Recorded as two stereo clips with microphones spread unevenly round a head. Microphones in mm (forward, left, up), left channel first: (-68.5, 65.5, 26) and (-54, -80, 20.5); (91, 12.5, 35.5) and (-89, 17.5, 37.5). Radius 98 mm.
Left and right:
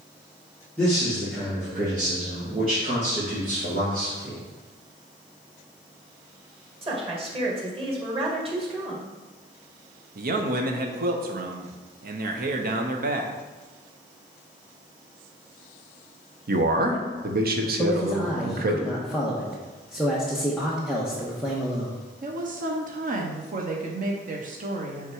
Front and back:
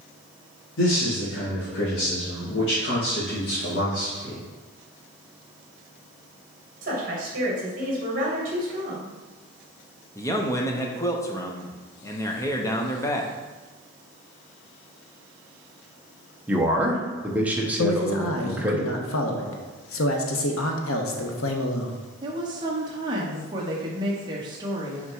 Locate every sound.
0.8 s a man speaking: 10° left, 1.8 m; by 4.4 s 45° right, 2.5 m
6.8 s a woman speaking: 135° right, 2 m
10.2 s a man speaking: 75° right, 0.9 m
16.5 s a man speaking: 100° right, 1.0 m
17.8 s a man speaking: 5° left, 0.9 m
22.2 s a woman speaking: 115° right, 0.9 m